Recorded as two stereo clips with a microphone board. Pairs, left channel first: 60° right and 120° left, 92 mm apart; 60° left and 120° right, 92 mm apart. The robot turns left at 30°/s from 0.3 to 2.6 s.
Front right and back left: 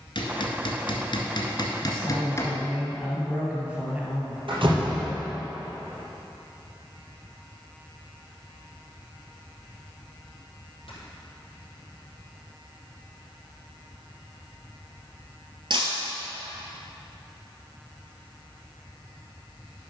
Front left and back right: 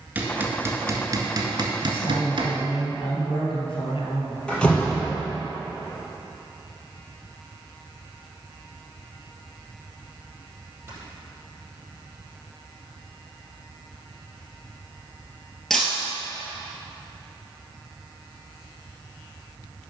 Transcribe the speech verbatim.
Starting to worry, I'm working for him.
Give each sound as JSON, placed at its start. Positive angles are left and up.
{"t": 0.1, "sound": "hammering", "azimuth_deg": -50, "distance_m": 1.7}
{"t": 1.8, "sound": "a woman speaking", "azimuth_deg": 70, "distance_m": 3.0}
{"t": 4.5, "sound": "a door slam", "azimuth_deg": 140, "distance_m": 3.5}
{"t": 10.9, "sound": "snoring", "azimuth_deg": -55, "distance_m": 3.0}
{"t": 15.7, "sound": "breaking glass", "azimuth_deg": 145, "distance_m": 2.0}